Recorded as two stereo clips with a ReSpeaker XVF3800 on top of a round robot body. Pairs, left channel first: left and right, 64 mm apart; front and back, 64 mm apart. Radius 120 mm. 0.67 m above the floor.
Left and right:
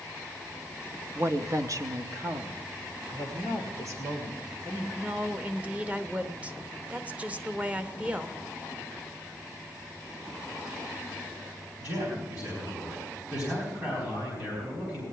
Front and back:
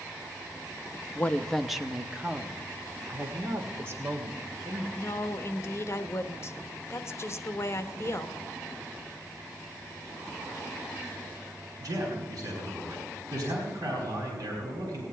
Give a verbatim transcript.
What adventure may come. However, not at this moment. No, indeed I wouldn't. That's just the way I feel. Jem, said he, there's half a crown lying there overlooking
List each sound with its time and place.
1.1 s a woman speaking: 60° right, 1.0 m; by 4.9 s 130° right, 3.5 m
5.0 s a woman speaking: 30° right, 1.1 m
11.8 s a man speaking: 140° right, 4 m